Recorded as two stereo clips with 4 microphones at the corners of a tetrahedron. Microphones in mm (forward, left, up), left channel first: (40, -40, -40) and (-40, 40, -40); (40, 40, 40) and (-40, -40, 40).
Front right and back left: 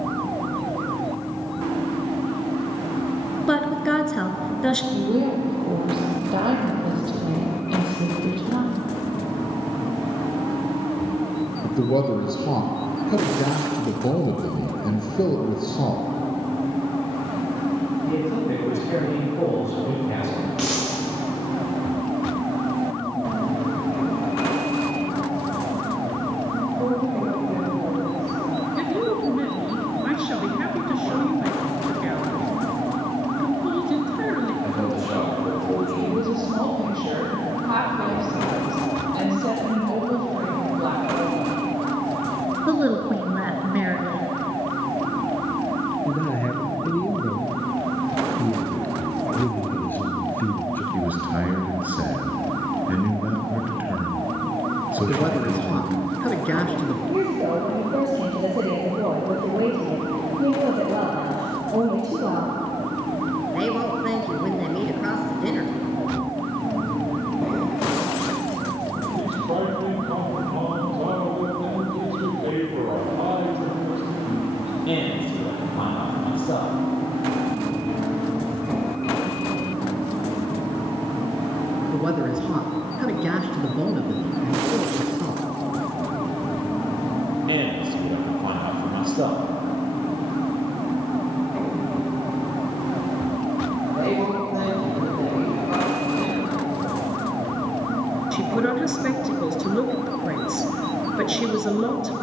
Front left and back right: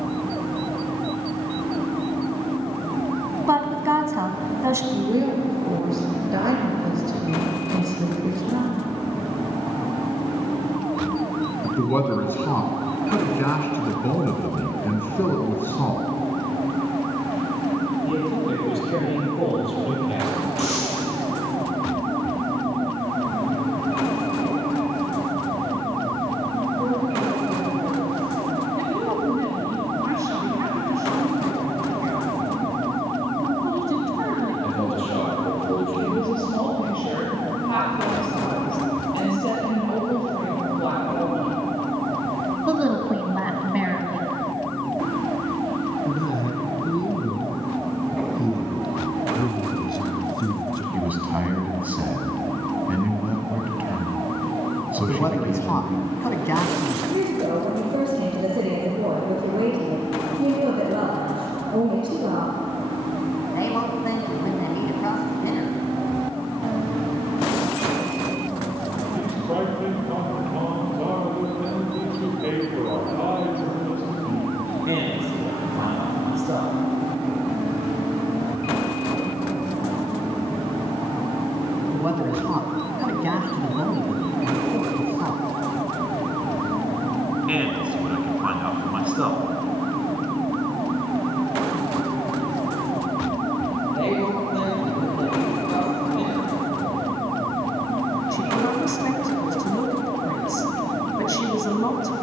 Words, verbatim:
But with God's help, they'll sh- You will, of course, die compostally and sleep through tonight. If the weather is hot, cut a gash to the bone of the meat and fill it with salt. The attendant was carrying coals for Newcastle. The little queen laughed merrily. You gotta have it for the ego. He agreed, waiting for his own feet. He was tired and sad, and knew not where to turn. So the weather is hot. Cut a gash to the Years ago, when we first came to the city of New York with the Wages, we knew of it well enough, only too well. They won't plan on using me to cost the dinner. These trifling automatons are the penalties we pay for our lies and misdeeds. And we'll see if I can find out for myself. If the weather is hot, cut a gash to the bone of the meat and fill it with salt. And we'll see what I can find out for myself. They won't plan on using me to cost the dinner. She put on her spectacles to look at the prince, but she was a multi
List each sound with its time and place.
3.5 s a woman speaking: 120° right, 1.1 m
4.9 s a woman speaking: 170° left, 3.5 m
11.6 s a man speaking: 20° right, 1.8 m
18.0 s a man speaking: 20° left, 5.5 m
20.6 s a dropped coin: 45° left, 7.5 m
26.8 s a woman speaking: 170° right, 2.5 m
28.8 s a woman speaking: 150° right, 1.1 m
34.6 s a man speaking: 50° left, 5.5 m
36.0 s a woman speaking: 85° left, 5 m
42.7 s a woman speaking: 170° left, 1.0 m
46.0 s a man speaking: 20° left, 1.4 m
50.9 s a man speaking: straight behind, 1.6 m
55.0 s a man speaking: 15° left, 1.1 m
57.1 s a woman speaking: 175° right, 2.5 m
63.5 s a woman speaking: 40° left, 1.1 m
69.1 s a man speaking: 150° left, 5 m
74.9 s a man speaking: 75° right, 3 m
81.8 s a man speaking: 160° right, 1.2 m
87.5 s a man speaking: 150° left, 1.7 m
93.9 s a woman speaking: 75° left, 5 m
98.3 s a man speaking: 55° left, 1.3 m